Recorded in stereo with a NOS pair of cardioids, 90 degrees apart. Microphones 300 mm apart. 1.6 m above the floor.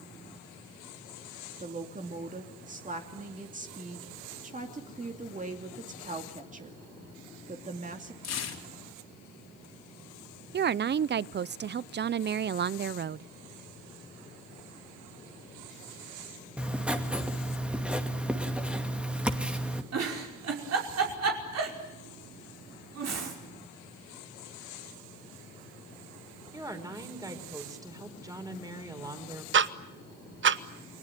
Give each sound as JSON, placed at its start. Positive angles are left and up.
{"t": 1.6, "sound": "a woman speaking", "azimuth_deg": -25, "distance_m": 2.5}
{"t": 8.2, "sound": "tearing paper", "azimuth_deg": 55, "distance_m": 4.0}
{"t": 10.5, "sound": "a woman speaking", "azimuth_deg": -40, "distance_m": 0.6}
{"t": 16.6, "sound": "writing", "azimuth_deg": -5, "distance_m": 2.5}
{"t": 19.9, "sound": "a giggle", "azimuth_deg": -55, "distance_m": 5.5}
{"t": 26.5, "sound": "a woman speaking", "azimuth_deg": -10, "distance_m": 4.5}
{"t": 29.5, "sound": "ticking", "azimuth_deg": -40, "distance_m": 1.1}